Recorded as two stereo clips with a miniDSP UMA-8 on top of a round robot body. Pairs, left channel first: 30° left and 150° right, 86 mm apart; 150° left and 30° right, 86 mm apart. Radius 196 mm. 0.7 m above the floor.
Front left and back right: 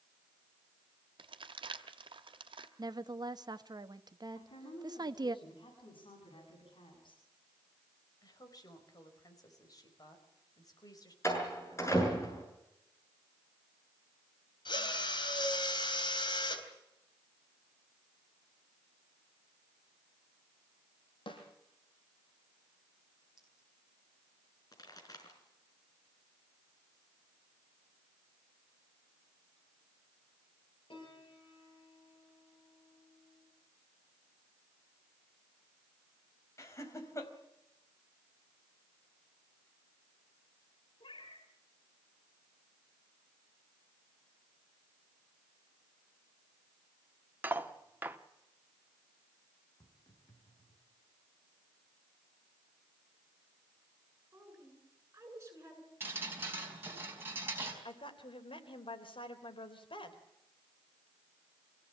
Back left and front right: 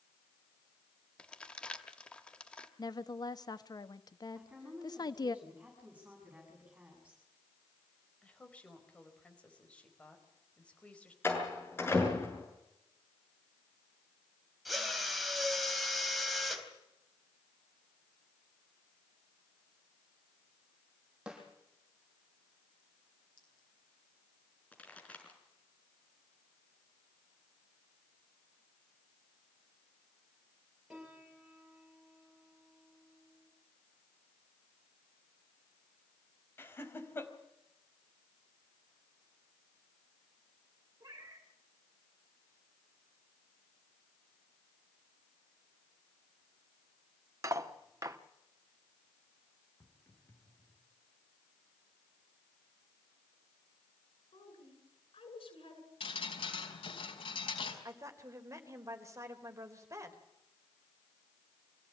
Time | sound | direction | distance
1.2 | crumpling | 130° right | 1.6 m
2.8 | a woman speaking | straight behind | 1.5 m
4.3 | a woman speaking | 45° left | 8 m
8.2 | a woman speaking | 75° left | 5 m
11.2 | a door slam | 85° left | 7.5 m
14.7 | a drill | 60° left | 3.5 m
21.3 | a snare drum | 50° left | 7.5 m
23.4 | a clink | 125° left | 6.5 m
24.7 | a pop | 75° left | 4.5 m
30.9 | a piano | 55° left | 8.5 m
36.6 | laughter | 85° left | 4.5 m
41.0 | a cat meowing | 20° left | 3.5 m
47.4 | cutlery clinking | 85° right | 1.4 m
49.8 | footsteps | 85° left | 7.5 m
54.3 | a woman speaking | 150° left | 9 m
56.0 | dripping | 145° left | 4.5 m
57.9 | a woman speaking | 25° left | 3.5 m